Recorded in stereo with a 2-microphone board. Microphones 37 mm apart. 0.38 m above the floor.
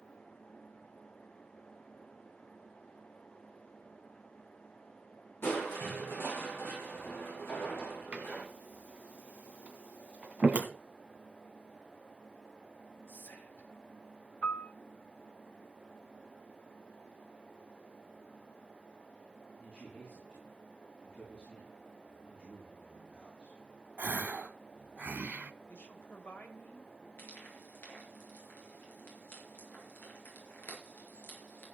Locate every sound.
5.4 s crushing: 75° left (ahead or behind), 5 m
8.1 s a door slam: 35° right (ahead or behind), 2 m
13.1 s whispering: 60° left (ahead or behind), 3 m
14.4 s a piano: 35° left (ahead or behind), 0.7 m
19.6 s a man speaking: 50° left (ahead or behind), 5.5 m
24.0 s a gasp: 45° right (ahead or behind), 0.5 m
25.7 s a woman speaking: 50° left (ahead or behind), 1.9 m
27.2 s frying: 60° left (ahead or behind), 5.5 m